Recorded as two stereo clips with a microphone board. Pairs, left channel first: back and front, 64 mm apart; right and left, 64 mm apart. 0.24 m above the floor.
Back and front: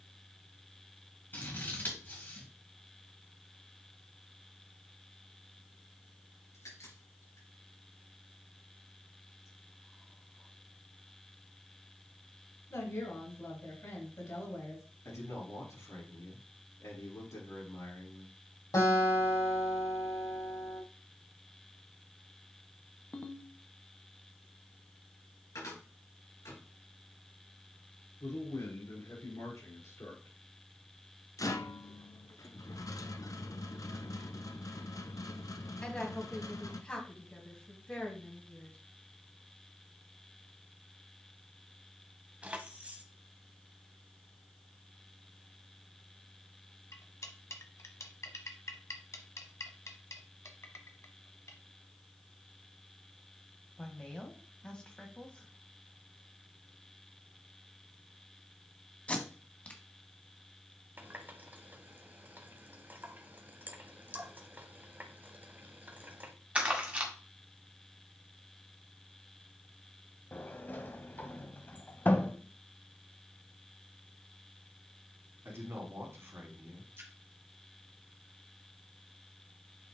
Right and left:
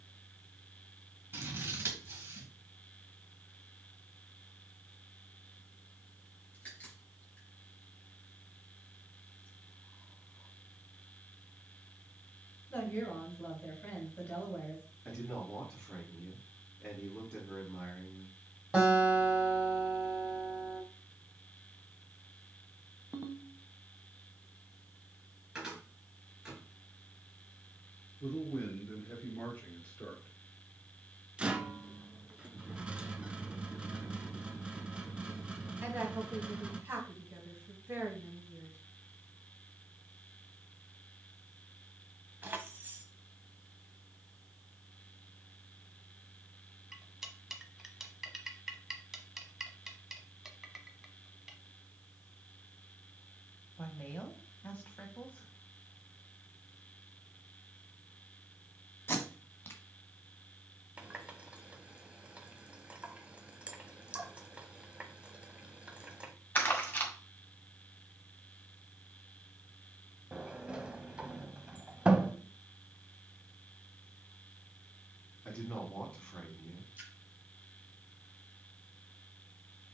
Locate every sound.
1.3 s scissors: 130° left, 3 m
6.5 s a crack: 155° right, 4 m
12.7 s a woman speaking: 145° right, 3 m
15.1 s a man speaking: 170° right, 4.5 m
18.7 s a guitar: 165° left, 4.5 m
23.1 s a ringtone: 115° left, 0.7 m
25.6 s a cupboard door: 170° left, 3.5 m
28.2 s a man speaking: 155° right, 3 m
31.4 s a rattle: 160° left, 0.7 m
35.8 s a woman speaking: 115° left, 1.9 m
42.4 s keys jangling: 55° left, 1.0 m
46.9 s cutlery clinking: 170° left, 1.1 m
53.8 s a woman speaking: 125° right, 1.3 m
59.1 s tape being pulled: 120° right, 1.4 m
61.0 s a running tap: 35° left, 0.9 m
66.5 s crumpling: 55° right, 1.9 m
70.3 s a sliding door: 150° left, 0.8 m
75.5 s a man speaking: 25° right, 2.5 m
77.0 s a splash: 35° left, 1.5 m